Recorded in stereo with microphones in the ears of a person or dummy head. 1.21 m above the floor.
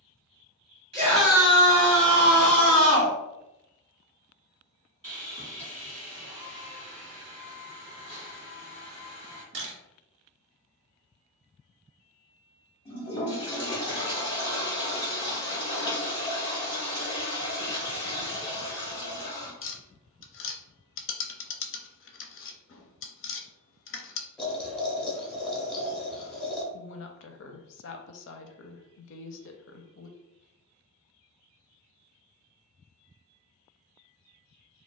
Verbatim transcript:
He went up to her, sat beside her, gazed at her.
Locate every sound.
0.9 s a scream: 30° right (ahead or behind), 1.5 m; by 3.2 s 65° right (ahead or behind), 1.0 m
5.0 s sawing: 25° right (ahead or behind), 1.8 m
9.5 s a camera shutter: 55° right (ahead or behind), 1.0 m
12.8 s a toilet flushing: 30° left (ahead or behind), 1.1 m
19.6 s tapping: 55° left (ahead or behind), 0.5 m
24.4 s boiling: 5° left (ahead or behind), 0.7 m
26.7 s a woman speaking: 65° left (ahead or behind), 0.6 m